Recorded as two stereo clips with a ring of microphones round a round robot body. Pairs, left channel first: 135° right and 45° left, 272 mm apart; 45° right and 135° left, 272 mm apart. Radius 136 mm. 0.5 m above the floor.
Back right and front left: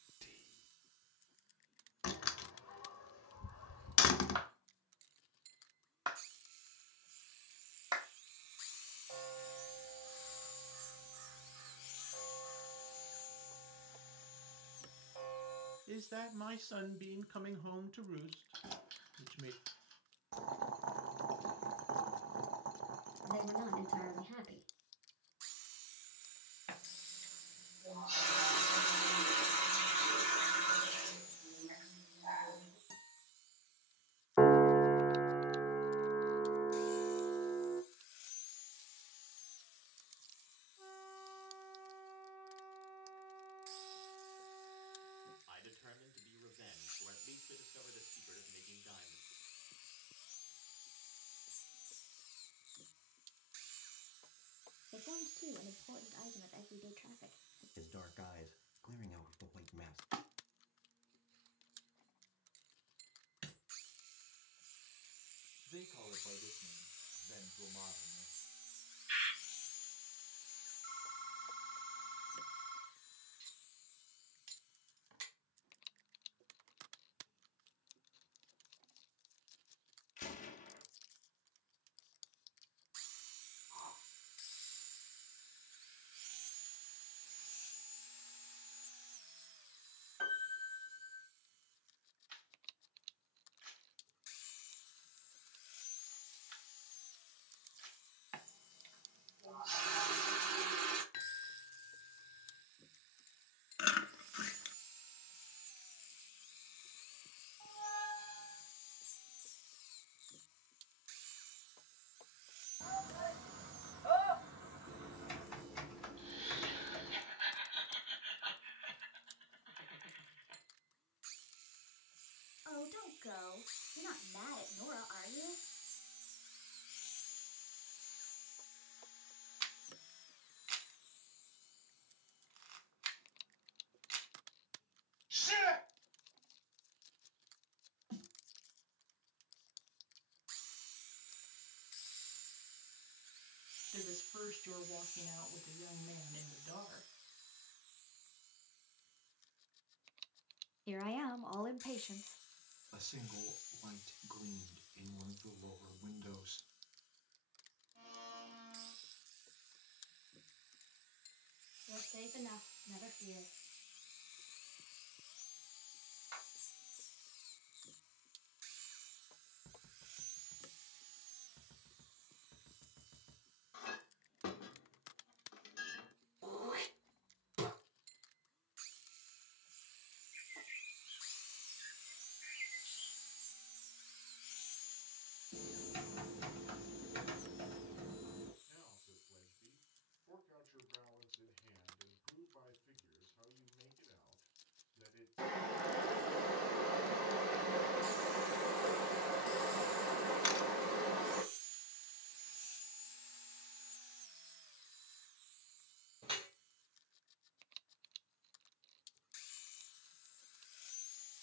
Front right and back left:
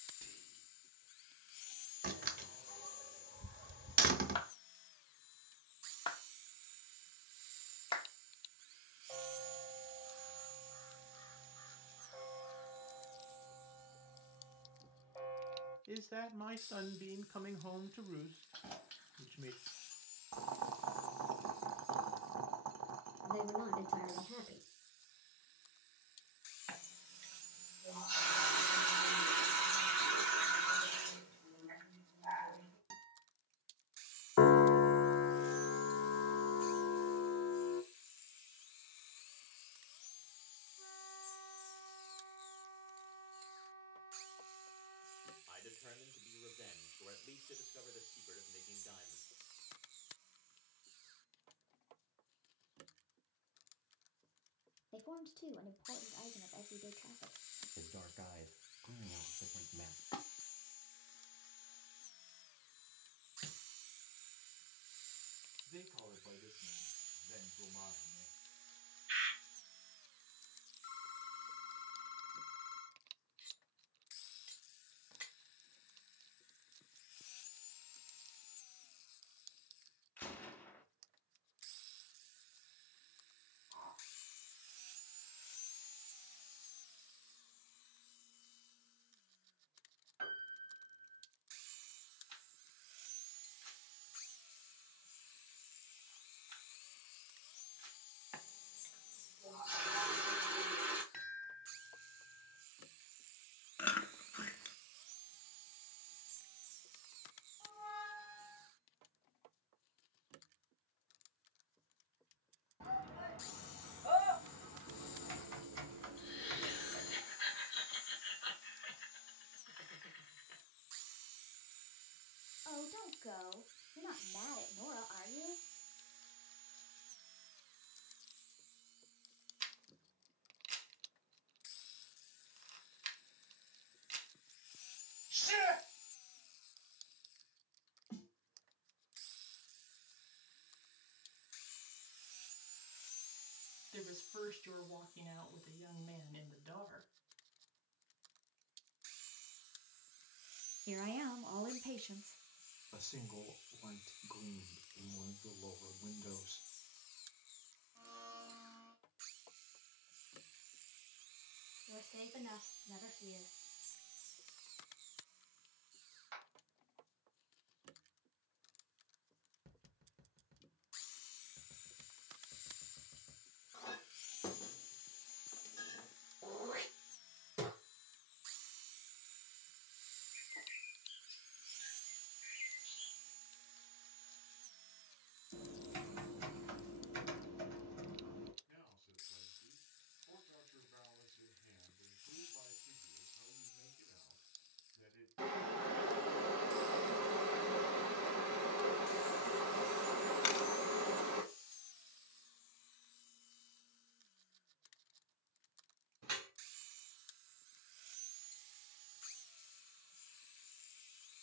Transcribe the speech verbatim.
Is that my sunbeam coming home to roost? Which makes... They were not entirely happy. I determined to be revenged, or at least to discover the secret of making diamonds. They formed, too, an important item of everyday traffic. His dark eyes glaring out of the white mask. They call it by this name, Ventuomane. Oh, don't go. You're not mad at Nora, are you? Shit! It was first your walking out with a young man in the dark. Here I am, all impatience. A single light gleamed in one of the lower windows. You're safe enough, never fear. Work out your balance in hand and prove by figures how you make it out that it...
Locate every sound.
0.2 s whispering: 105° left, 1.0 m
2.0 s a door slam: 170° right, 0.7 m
4.3 s a clap: 5° right, 0.9 m
9.1 s a bell: 35° left, 1.4 m
15.9 s a man speaking: 55° left, 0.9 m
18.5 s keys jangling: 50° left, 1.7 m
20.3 s boiling: 100° left, 0.5 m
23.2 s a woman speaking: 60° left, 1.7 m
26.7 s a running tap: 110° left, 1.8 m
32.9 s a guitar: 115° left, 0.9 m
34.4 s a piano: 50° right, 0.5 m
40.8 s a flute: 130° left, 1.5 m
45.5 s a man speaking: 35° left, 1.4 m
54.9 s a woman speaking: 15° left, 0.9 m
57.8 s a man speaking: 170° right, 0.9 m
60.1 s a splash: 30° left, 0.7 m
63.4 s a dropped coin: 60° left, 1.7 m
65.7 s a man speaking: 125° left, 1.9 m
69.1 s a bird: 90° left, 2 m
70.8 s a phone ringing: 5° right, 0.9 m
73.4 s cutlery clinking: 50° left, 1.1 m
80.2 s a gunshot: 120° right, 0.6 m
83.7 s a whoosh: 75° left, 1.8 m
90.2 s a piano: 110° left, 3.5 m
92.3 s a camera shutter: 105° left, 3.5 m
98.3 s a running tap: 50° left, 1.0 m
101.1 s a chime: 135° right, 1.1 m
103.8 s chewing: 125° right, 0.6 m
107.6 s a squeak: 65° left, 1.7 m
112.8 s a shout: 75° left, 1.4 m
114.9 s typing on a keyboard: 135° left, 1.7 m
116.2 s laughter: 15° right, 1.5 m
122.7 s a woman speaking: 115° right, 1.0 m
129.6 s a camera shutter: 70° left, 0.7 m
135.3 s a shout: 70° left, 2.5 m
138.1 s a snare drum: 35° left, 1.1 m
143.9 s a woman speaking: 75° left, 3 m
150.9 s a woman speaking: 140° left, 0.7 m
152.9 s a man speaking: 35° left, 1.3 m
157.9 s a blender: 65° left, 1.3 m
161.9 s a woman speaking: 100° left, 3 m
166.3 s a clap: 85° left, 1.9 m
169.7 s tapping: 80° left, 1.0 m
173.7 s a clink: 120° right, 0.7 m
176.4 s throat clearing: 55° left, 1.8 m
180.3 s a bird: 30° right, 0.9 m
185.5 s typing on a keyboard: 115° left, 2 m
188.7 s a man speaking: 85° left, 3.5 m
195.4 s boiling: 105° left, 3.5 m
200.4 s a camera shutter: 30° right, 0.9 m
206.2 s dripping: 115° left, 2 m